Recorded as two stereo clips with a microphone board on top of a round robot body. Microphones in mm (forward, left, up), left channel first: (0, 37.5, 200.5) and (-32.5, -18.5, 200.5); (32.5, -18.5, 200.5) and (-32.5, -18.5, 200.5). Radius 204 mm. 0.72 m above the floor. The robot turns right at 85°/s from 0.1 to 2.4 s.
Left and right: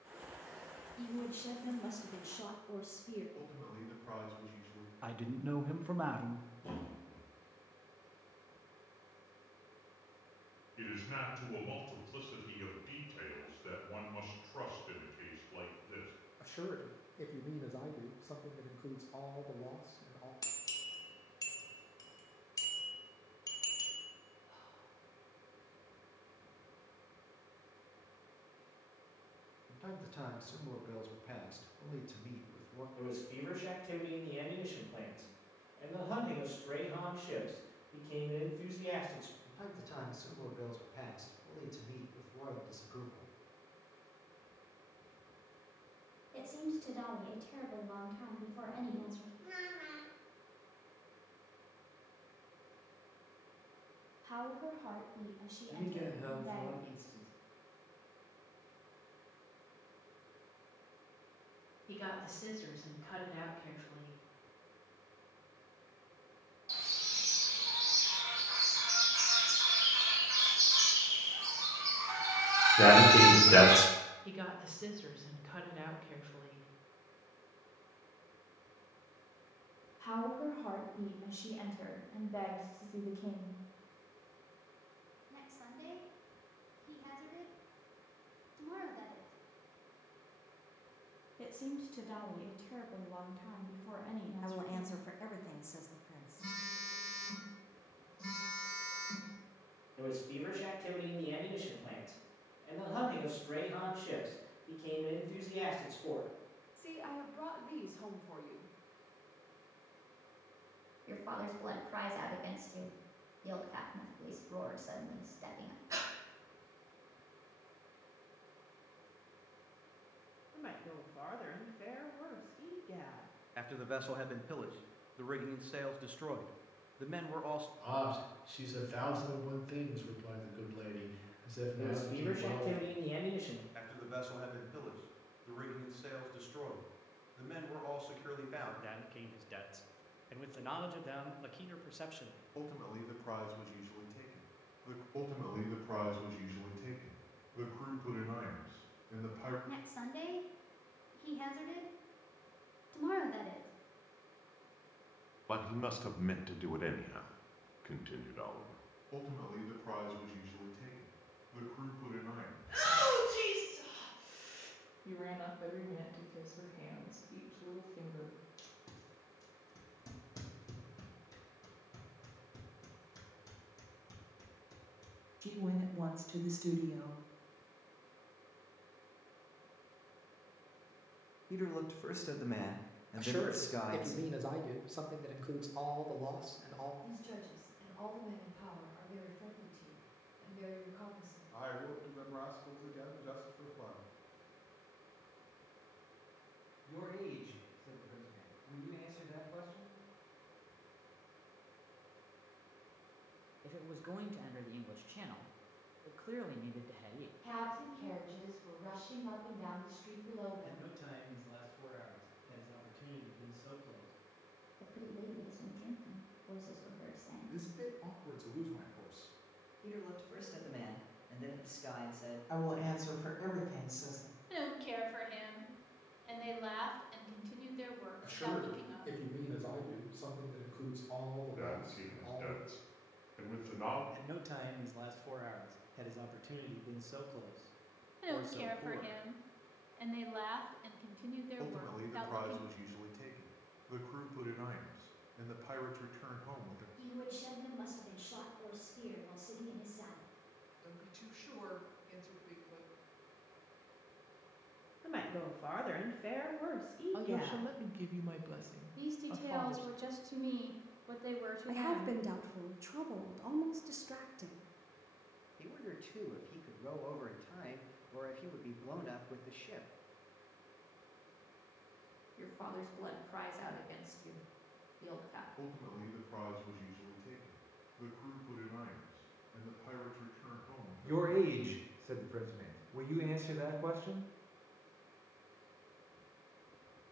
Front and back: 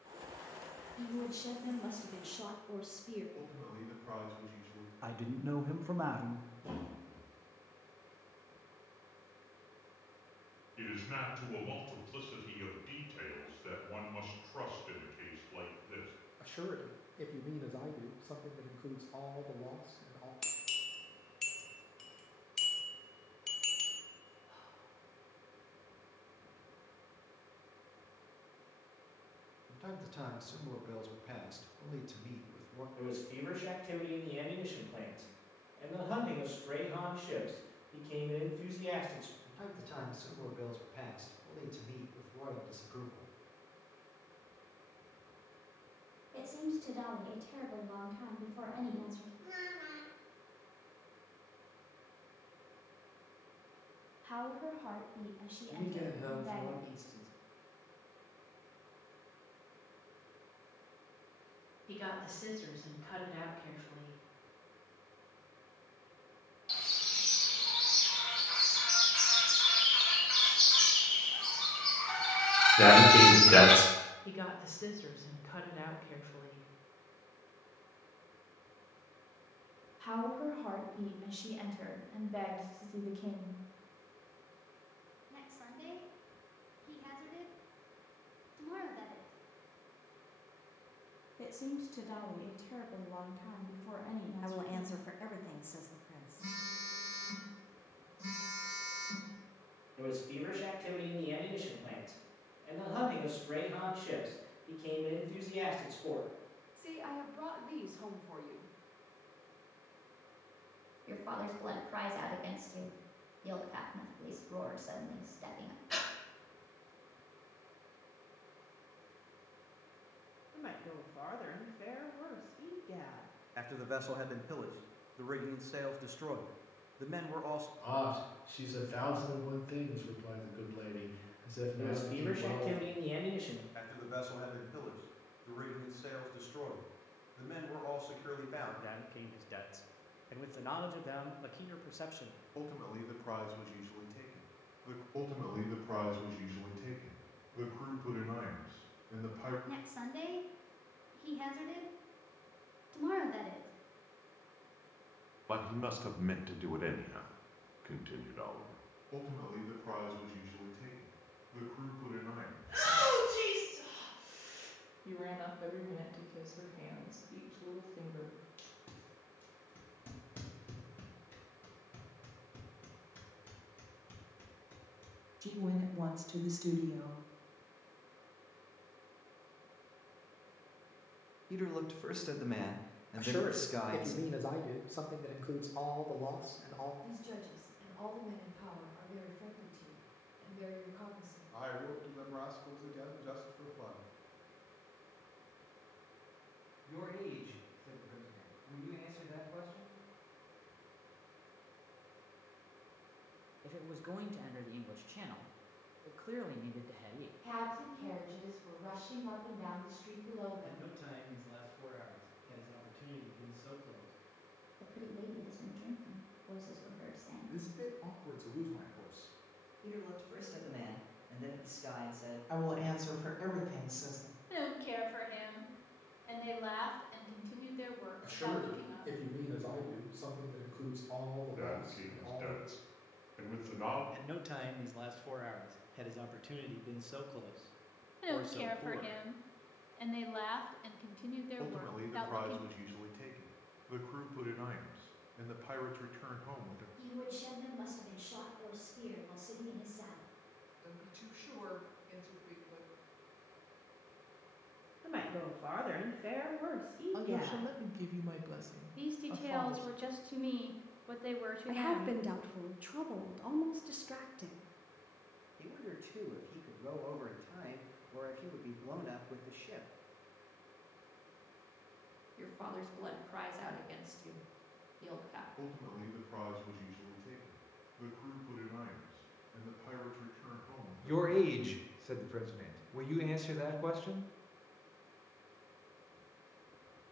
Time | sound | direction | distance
1.0 | a woman speaking | 20° right | 0.9 m
3.4 | a man speaking | 125° left | 1.4 m
5.0 | a man speaking | 175° right | 0.5 m
6.6 | a thud | 120° left | 0.6 m
10.8 | a man speaking | 75° left | 1.4 m
16.4 | a man speaking | 55° left | 0.5 m
20.4 | a bell | 80° left | 0.5 m
24.5 | whispering | 85° left | 1.8 m
29.7 | a man speaking | 95° left | 0.9 m
33.0 | a man speaking | 85° left | 1.9 m
39.5 | a man speaking | 70° left | 1.1 m
46.3 | a woman speaking | 125° left | 1.8 m
49.4 | a child speaking | 165° left | 0.9 m
54.2 | a woman speaking | 115° right | 1.0 m
55.7 | a man speaking | 10° left | 0.8 m
61.9 | a woman speaking | 60° left | 1.1 m
66.7 | a bird | 80° right | 0.7 m
72.8 | a man speaking | 50° left | 1.0 m
74.2 | a woman speaking | 45° right | 0.7 m
80.0 | a woman speaking | 90° left | 1.1 m
85.3 | a woman speaking | 130° right | 0.8 m
91.4 | a woman speaking | 5° right | 0.7 m
94.4 | a woman speaking | 40° left | 0.7 m
96.4 | a phone buzzing | 135° left | 1.3 m
100.0 | a man speaking | 95° left | 1.6 m
106.8 | a woman speaking | 115° left | 0.8 m
111.1 | a woman speaking | 145° right | 1.4 m
115.9 | breathing | 90° right | 0.7 m
120.5 | a woman speaking | 15° left | 0.5 m
123.6 | a man speaking | straight behind | 0.5 m
127.8 | a man speaking | 35° right | 1.0 m
131.8 | a man speaking | 75° left | 0.7 m
133.8 | a man speaking | 35° right | 0.9 m
138.8 | a man speaking | 25° right | 0.5 m
142.6 | a man speaking | 35° left | 0.7 m
145.1 | a man speaking | 160° right | 1.0 m
149.7 | a woman speaking | 120° left | 0.7 m
155.5 | a man speaking | 125° left | 0.6 m
159.1 | a man speaking | 145° left | 1.6 m
162.6 | a shout | 135° left | 1.8 m
165.1 | a woman speaking | 60° left | 1.0 m
168.6 | tape being pulled | 55° left | 0.8 m
175.4 | a woman speaking | 165° right | 0.7 m
181.5 | a man speaking | 70° left | 0.7 m
183.2 | a man speaking | 45° right | 0.7 m
187.0 | a woman speaking | 120° left | 1.3 m
191.5 | a man speaking | 70° left | 0.9 m
196.8 | a man speaking | 65° left | 1.4 m
203.6 | a man speaking | 155° right | 0.5 m
207.4 | a woman speaking | 130° left | 1.8 m
210.6 | a man speaking | 65° left | 1.6 m
214.8 | a woman speaking | 85° left | 0.7 m
217.5 | a man speaking | 40° right | 1.2 m
219.8 | a man speaking | 130° left | 1.2 m
222.5 | a woman speaking | 80° left | 1.4 m
224.5 | a woman speaking | 35° right | 1.0 m
228.2 | a man speaking | 120° left | 1.5 m
231.6 | a man speaking | 110° left | 1.2 m
234.1 | a man speaking | 105° right | 0.6 m
238.2 | a woman speaking | 65° right | 0.5 m
241.6 | a man speaking | 125° right | 0.7 m
247.0 | a woman speaking | 120° left | 1.5 m
250.8 | a woman speaking | 140° left | 1.2 m
255.0 | a woman speaking | 130° left | 0.6 m
257.1 | a woman speaking | 165° right | 0.6 m
259.0 | a woman speaking | 115° right | 0.6 m
261.7 | a woman speaking | 120° right | 0.6 m
265.6 | a man speaking | 130° left | 0.6 m
272.4 | a woman speaking | 100° left | 0.9 m
275.6 | a man speaking | 85° left | 0.8 m
281.0 | a man speaking | 90° right | 0.8 m